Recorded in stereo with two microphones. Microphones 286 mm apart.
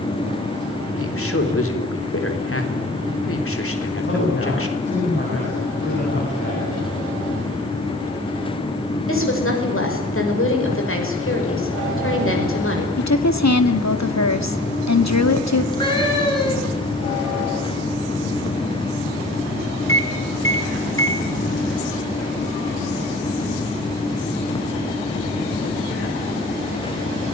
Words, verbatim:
I am sure Lizzie will be very happy. I am sure she can have no objection. This was nothing less than the looting of the bank's securities, turning them into money. She took his hand in both of hers and drew it to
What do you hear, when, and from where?
1.0 s a man speaking: 55° left (ahead or behind), 4 m
4.0 s a man speaking: 45° left (ahead or behind), 8.5 m
9.1 s a woman speaking: 50° left (ahead or behind), 6.5 m
13.0 s a woman speaking: 80° left, 2 m
15.7 s a cat meowing: 15° left (ahead or behind), 8 m
19.9 s a microwave: 50° left (ahead or behind), 3.5 m